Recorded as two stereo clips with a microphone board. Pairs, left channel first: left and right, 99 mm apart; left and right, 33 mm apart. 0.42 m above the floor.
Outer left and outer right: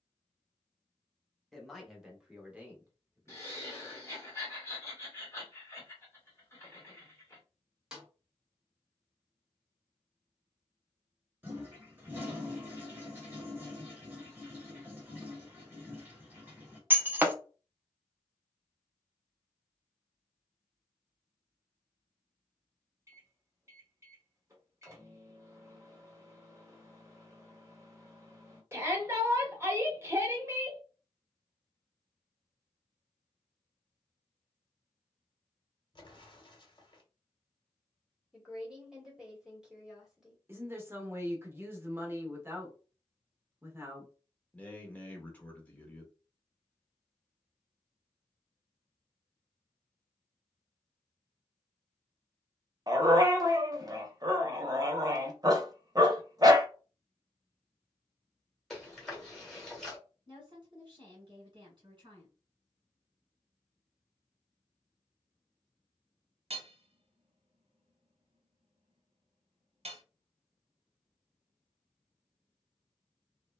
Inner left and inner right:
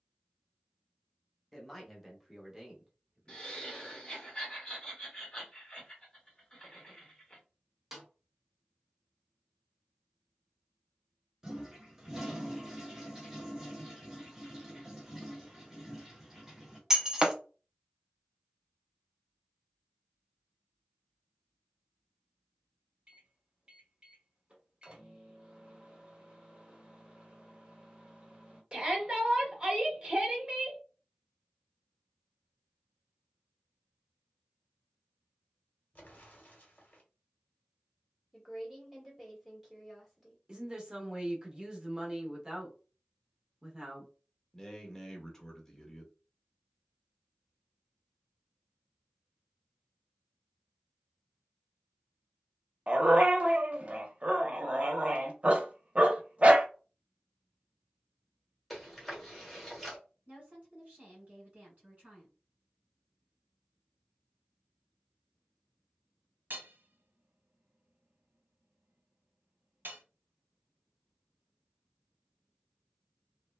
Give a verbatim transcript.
It might have been preordained to be so. ten dollars? Are you kidding me? Degrading and debasing curiosity. Isn't there some way you could use the money without... without... Nay, nay, retorted the idiot. No sentiment of shame gave a damn to her triumph.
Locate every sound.
1.5 s a man speaking: centre (ahead or behind), 1.2 m; by 3.7 s 20° right (ahead or behind), 1.1 m
3.3 s laughter: 25° left (ahead or behind), 1.5 m
7.9 s a snare drum: 5° right (ahead or behind), 0.9 m
11.4 s a toilet flushing: 20° right (ahead or behind), 1.0 m
16.9 s breaking glass: 20° right (ahead or behind), 0.5 m
23.1 s a microwave: 25° right (ahead or behind), 0.9 m
28.7 s a shout: 25° right (ahead or behind), 1.0 m
35.9 s an explosion: 45° left (ahead or behind), 1.0 m
38.3 s a woman speaking: 5° right (ahead or behind), 1.4 m
40.5 s a woman speaking: 20° right (ahead or behind), 0.9 m
44.5 s a man speaking: 15° left (ahead or behind), 0.8 m
52.9 s a dog barking: 35° right (ahead or behind), 0.6 m
58.7 s chewing: 5° left (ahead or behind), 1.4 m
60.3 s a woman speaking: 45° right (ahead or behind), 1.7 m
66.5 s hammering: 75° right (ahead or behind), 0.5 m